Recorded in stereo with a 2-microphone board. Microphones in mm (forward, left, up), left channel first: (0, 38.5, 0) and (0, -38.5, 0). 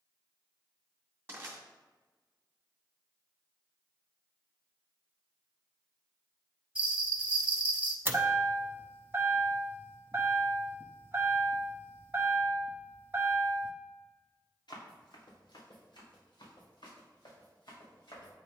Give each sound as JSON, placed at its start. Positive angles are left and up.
{"t": 1.3, "sound": "crushing", "side_deg": -25, "distance_m": 2.0}
{"t": 6.8, "sound": "a bell", "side_deg": -15, "distance_m": 0.9}
{"t": 8.1, "sound": "a chime", "side_deg": -30, "distance_m": 0.6}
{"t": 14.7, "sound": "running footsteps", "side_deg": 75, "distance_m": 2.0}